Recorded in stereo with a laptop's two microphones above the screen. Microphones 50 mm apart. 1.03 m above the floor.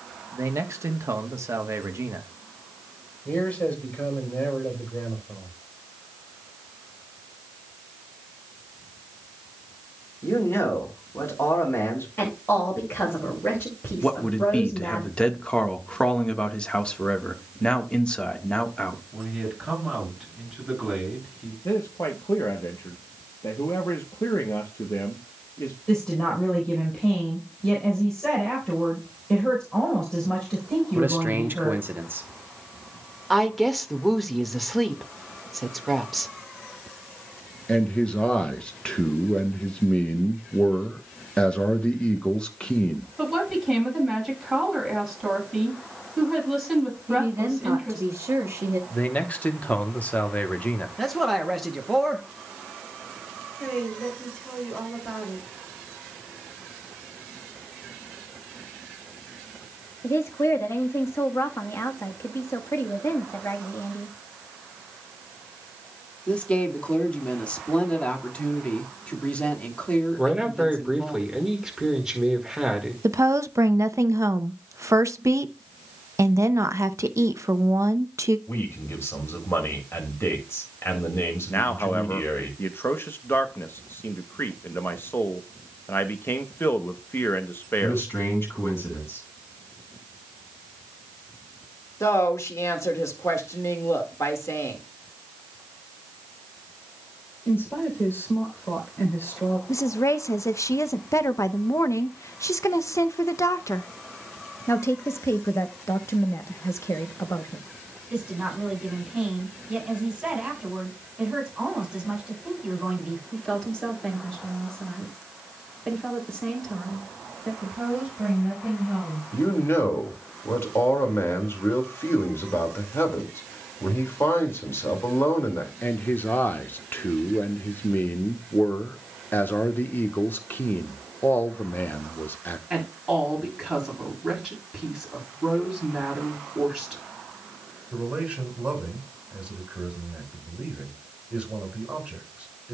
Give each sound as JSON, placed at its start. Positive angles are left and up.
{"t": 0.3, "sound": "a man speaking", "side_deg": -65, "distance_m": 1.0}
{"t": 3.2, "sound": "a man speaking", "side_deg": 30, "distance_m": 4.0}
{"t": 10.2, "sound": "a man speaking", "side_deg": 55, "distance_m": 3.0}
{"t": 12.2, "sound": "a woman speaking", "side_deg": 50, "distance_m": 2.0}
{"t": 14.0, "sound": "a man speaking", "side_deg": 20, "distance_m": 1.3}
{"t": 19.1, "sound": "a man speaking", "side_deg": -5, "distance_m": 7.0}
{"t": 21.6, "sound": "a man speaking", "side_deg": 65, "distance_m": 1.0}
{"t": 25.9, "sound": "a woman speaking", "side_deg": 15, "distance_m": 4.0}
{"t": 30.9, "sound": "a man speaking", "side_deg": -40, "distance_m": 0.9}
{"t": 33.3, "sound": "a woman speaking", "side_deg": 0, "distance_m": 1.6}
{"t": 37.7, "sound": "a man speaking", "side_deg": 20, "distance_m": 0.6}
{"t": 43.2, "sound": "a woman speaking", "side_deg": -5, "distance_m": 6.0}
{"t": 47.1, "sound": "a woman speaking", "side_deg": -60, "distance_m": 1.2}
{"t": 48.9, "sound": "a man speaking", "side_deg": 30, "distance_m": 0.9}
{"t": 51.0, "sound": "a man speaking", "side_deg": 5, "distance_m": 0.8}
{"t": 53.6, "sound": "a woman speaking", "side_deg": 15, "distance_m": 6.0}
{"t": 60.0, "sound": "a woman speaking", "side_deg": 60, "distance_m": 1.3}
{"t": 66.3, "sound": "a woman speaking", "side_deg": 25, "distance_m": 1.9}
{"t": 70.2, "sound": "a man speaking", "side_deg": -10, "distance_m": 1.6}
{"t": 73.0, "sound": "a woman speaking", "side_deg": -75, "distance_m": 0.7}
{"t": 78.5, "sound": "a man speaking", "side_deg": 55, "distance_m": 2.0}
{"t": 81.5, "sound": "a man speaking", "side_deg": 45, "distance_m": 0.8}
{"t": 87.8, "sound": "a man speaking", "side_deg": 60, "distance_m": 4.0}
{"t": 92.0, "sound": "a woman speaking", "side_deg": 70, "distance_m": 1.7}
{"t": 97.5, "sound": "a woman speaking", "side_deg": 50, "distance_m": 3.5}
{"t": 99.7, "sound": "a woman speaking", "side_deg": 75, "distance_m": 0.6}
{"t": 104.7, "sound": "a woman speaking", "side_deg": 60, "distance_m": 0.9}
{"t": 108.1, "sound": "a woman speaking", "side_deg": -15, "distance_m": 7.0}
{"t": 113.3, "sound": "a woman speaking", "side_deg": 15, "distance_m": 3.0}
{"t": 117.6, "sound": "a woman speaking", "side_deg": -20, "distance_m": 6.0}
{"t": 119.3, "sound": "a man speaking", "side_deg": 55, "distance_m": 2.0}
{"t": 125.8, "sound": "a man speaking", "side_deg": 40, "distance_m": 0.9}
{"t": 132.7, "sound": "a woman speaking", "side_deg": -5, "distance_m": 7.5}
{"t": 137.9, "sound": "a man speaking", "side_deg": -20, "distance_m": 5.0}